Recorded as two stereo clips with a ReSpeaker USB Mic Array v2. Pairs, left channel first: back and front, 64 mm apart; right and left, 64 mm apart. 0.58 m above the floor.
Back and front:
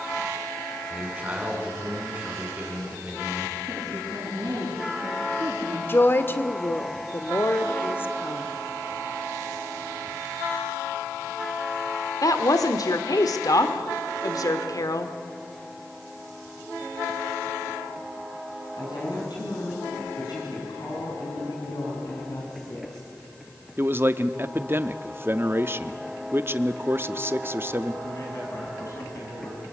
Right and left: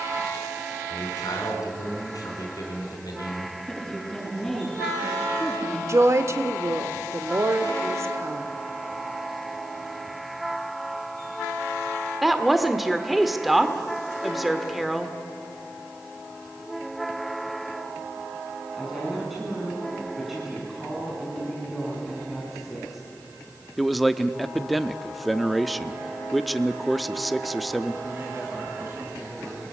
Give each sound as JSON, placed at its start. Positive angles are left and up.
{"t": 0.9, "sound": "a man speaking", "azimuth_deg": -70, "distance_m": 4.5}
{"t": 3.7, "sound": "a woman speaking", "azimuth_deg": -5, "distance_m": 7.5}
{"t": 5.9, "sound": "a woman speaking", "azimuth_deg": 125, "distance_m": 1.4}
{"t": 12.2, "sound": "a woman speaking", "azimuth_deg": 180, "distance_m": 1.5}
{"t": 18.7, "sound": "a woman speaking", "azimuth_deg": 180, "distance_m": 7.0}
{"t": 23.8, "sound": "a man speaking", "azimuth_deg": 0, "distance_m": 0.7}
{"t": 28.0, "sound": "a man speaking", "azimuth_deg": 145, "distance_m": 6.0}